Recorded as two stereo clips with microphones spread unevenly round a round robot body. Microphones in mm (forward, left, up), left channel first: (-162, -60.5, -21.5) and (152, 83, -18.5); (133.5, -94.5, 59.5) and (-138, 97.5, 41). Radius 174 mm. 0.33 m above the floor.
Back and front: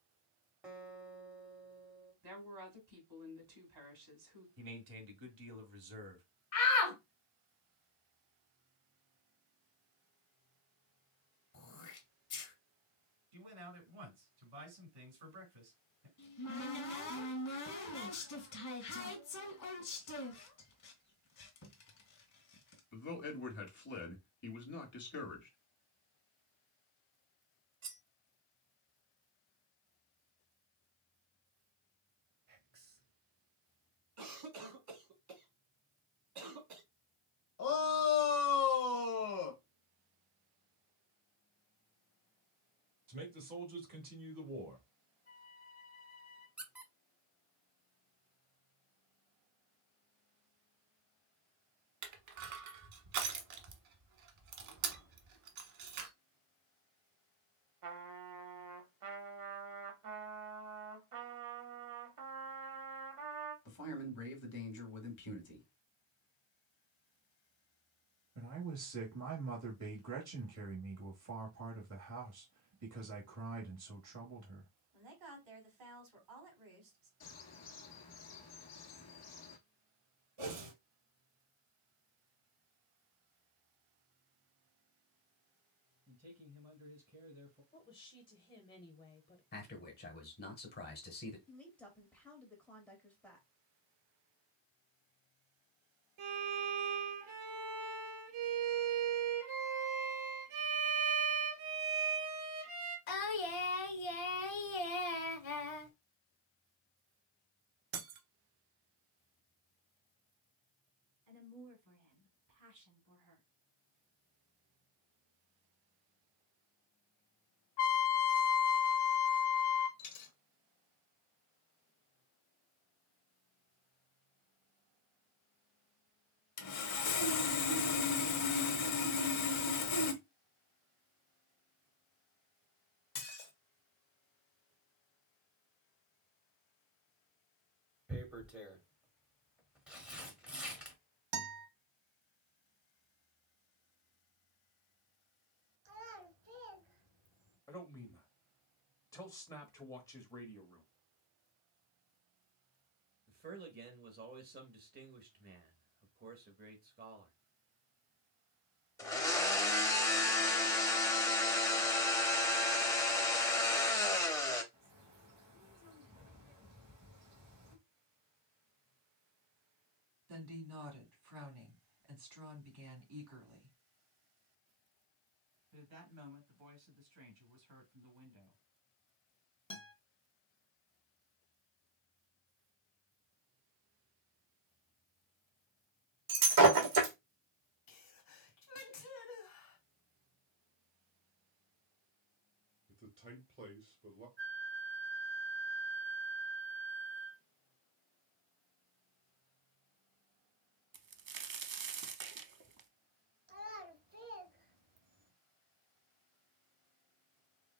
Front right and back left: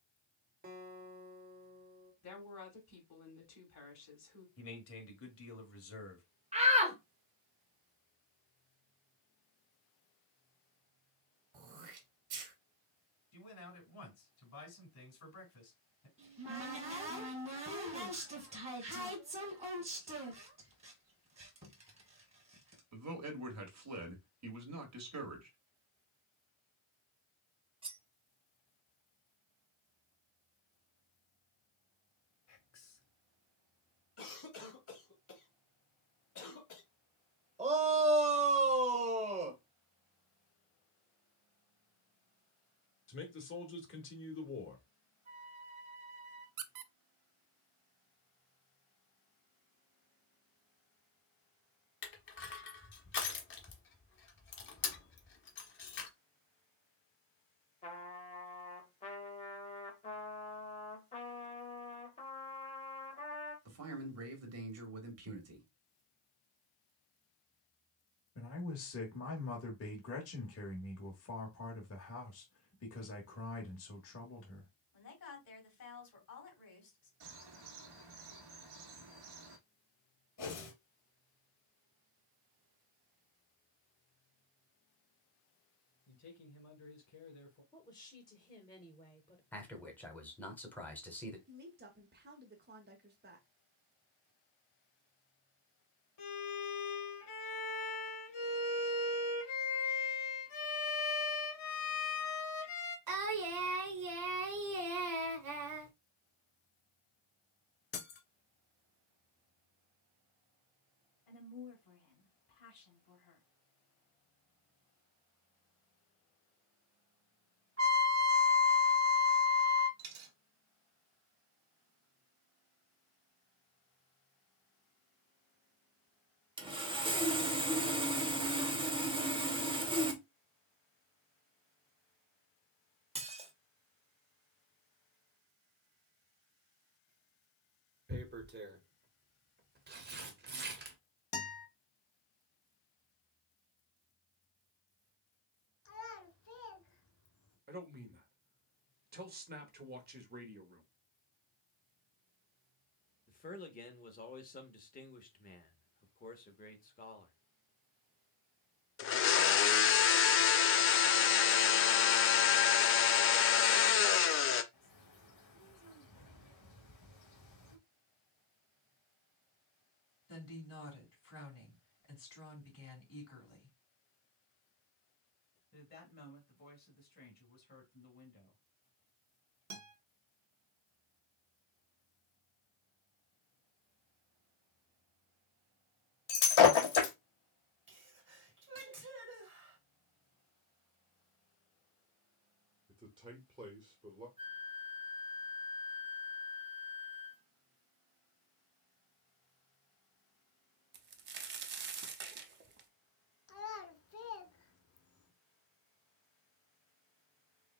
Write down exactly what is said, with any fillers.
There were other people in the two parishes who... He maintained a good deal of reserve. Ah! He went out at once to buy some things for breakfast. Mama, Stifthalter. Heizen und Stift. Though Edward had fled, he was not discouraged. Oh! To make the soldiers continue the war. The firemen braved the danger with impunity. When I was sick, my mother bade Gretchen carry me to a far part of the house because I cried and so troubled her. When they got there, the fowls were all at roost. And taking him under his care, therefore... What was she to him anyway, but... After which I was not surprised to see that... He leaped up and pounded the Klondiker's back. For him, passion for her. Paper tear. I don't mean that. Tell Snap to watch his radio room. The Ferligan was always some distinguished man, of course a great scholar. Dundee nodded, frowning, and Strawn began eagerly. But at that moment, the voice of the stranger was heard from the window. It's a tight place, but look.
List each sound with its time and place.
0.6 s a guitar: 110° left, 1.1 m
2.2 s a woman speaking: straight ahead, 2.5 m
4.6 s a man speaking: 10° left, 1.5 m
6.5 s a shout: 155° right, 1.1 m
11.5 s throat clearing: 160° left, 1.7 m
13.3 s a man speaking: 10° left, 3 m
16.2 s a cupboard door: 155° right, 1.6 m
22.9 s a man speaking: 150° left, 1.4 m
27.8 s cutlery clinking: 75° left, 0.8 m
32.5 s whispering: 30° right, 1.3 m
34.2 s a cough: 10° left, 2.5 m
37.6 s a shout: 160° right, 1.3 m
43.1 s a man speaking: 20° right, 1.4 m
45.2 s a flute: 170° left, 1.6 m
46.6 s a squeak: 110° left, 0.5 m
52.0 s crushing: 25° left, 1.2 m
57.8 s a trumpet: 35° left, 1.1 m
63.6 s a man speaking: 175° left, 1.5 m
68.3 s a man speaking: straight ahead, 1.2 m
74.9 s a woman speaking: 5° left, 3 m
77.2 s a bird: 155° left, 1.4 m
80.4 s a whoosh: 5° left, 2.5 m
86.1 s a man speaking: 40° right, 2.0 m
87.7 s a woman speaking: 105° right, 1.2 m
89.5 s a man speaking: 120° right, 1.2 m
91.5 s a woman speaking: 120° left, 1.1 m
96.2 s a violin: 10° right, 2.5 m
103.1 s singing: straight behind, 1.5 m
107.9 s breaking glass: 25° left, 1.1 m
111.3 s a woman speaking: 15° right, 2.5 m
117.8 s a trumpet: 170° right, 1.5 m
120.0 s a dropped coin: 175° left, 1.6 m
126.6 s sawing: 150° right, 0.9 m
133.2 s dishes clattering: 170° right, 0.8 m
138.1 s tearing paper: 110° left, 1.2 m
141.3 s a guitar: 35° left, 1.0 m
145.8 s a child speaking: 5° left, 2.5 m
147.7 s a man speaking: 135° left, 1.0 m
153.3 s a man speaking: 5° left, 0.9 m
159.0 s a blender: 80° right, 0.5 m
164.7 s a bird: 35° right, 1.7 m
170.3 s a woman speaking: 10° left, 3 m
175.7 s a woman speaking: 25° left, 2.0 m
179.7 s a guitar: 135° left, 1.4 m
186.3 s breaking glass: 15° right, 2.5 m
187.9 s a sneeze: straight behind, 2 m
192.9 s a man speaking: 85° left, 1.2 m
194.4 s a flute: 75° left, 0.9 m
200.9 s a crack: 85° left, 0.6 m
203.5 s a child speaking: 25° right, 0.9 m